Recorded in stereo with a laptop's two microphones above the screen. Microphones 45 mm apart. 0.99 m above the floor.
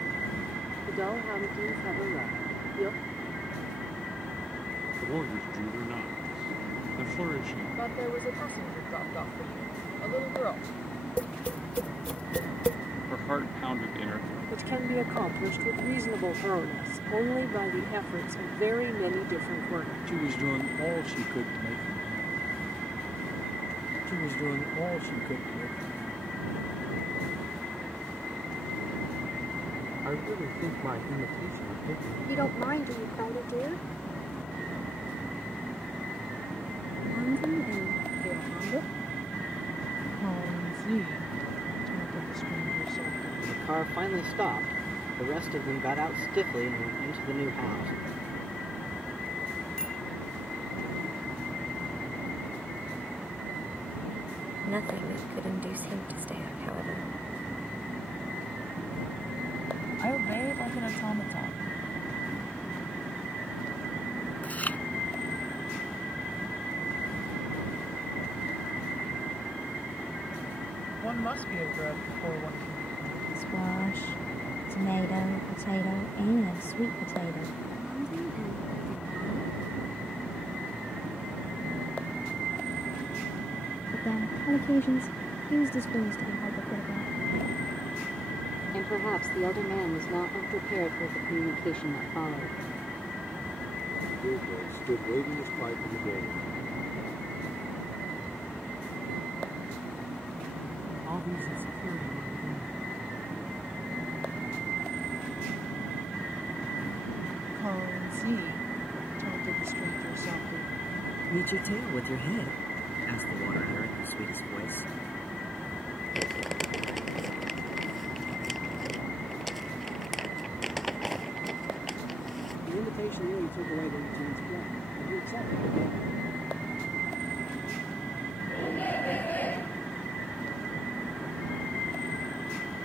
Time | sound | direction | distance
0.8 | a woman speaking | 35° right (ahead or behind) | ?
5.0 | a man speaking | 15° right (ahead or behind) | ?
7.8 | a woman speaking | 35° left (ahead or behind) | ?
11.2 | tapping | 35° left (ahead or behind) | ?
13.1 | a man speaking | 5° right (ahead or behind) | ?
14.5 | a woman speaking | 80° right | ?
20.1 | a man speaking | 20° right (ahead or behind) | ?
24.1 | a man speaking | 65° left (ahead or behind) | ?
30.1 | a man speaking | 75° right (ahead or behind) | ?
32.3 | a woman speaking | 80° left | ?
37.0 | a woman speaking | 50° right (ahead or behind) | ?
40.1 | a woman speaking | 10° left (ahead or behind) | ?
43.4 | a man speaking | 30° right (ahead or behind) | ?
49.8 | a bicycle bell | 20° left (ahead or behind) | ?
54.7 | a woman speaking | 45° right (ahead or behind) | ?
60.0 | a woman speaking | 55° left (ahead or behind) | ?
64.4 | chewing | 30° left (ahead or behind) | ?
71.0 | a woman speaking | 30° left (ahead or behind) | ?
73.3 | a woman speaking | 65° left (ahead or behind) | ?
77.8 | a woman speaking | 15° right (ahead or behind) | ?
83.9 | a woman speaking | 65° left (ahead or behind) | ?
88.7 | a woman speaking | 25° left (ahead or behind) | ?
94.2 | a man speaking | 70° left (ahead or behind) | ?
101.0 | a man speaking | 50° right (ahead or behind) | ?
107.5 | a woman speaking | 70° right (ahead or behind) | ?
111.3 | a man speaking | 50° left (ahead or behind) | ?
116.2 | crumpling | centre (ahead or behind) | ?
122.7 | a man speaking | 65° left (ahead or behind) | ?
128.5 | a shout | 35° left (ahead or behind) | ?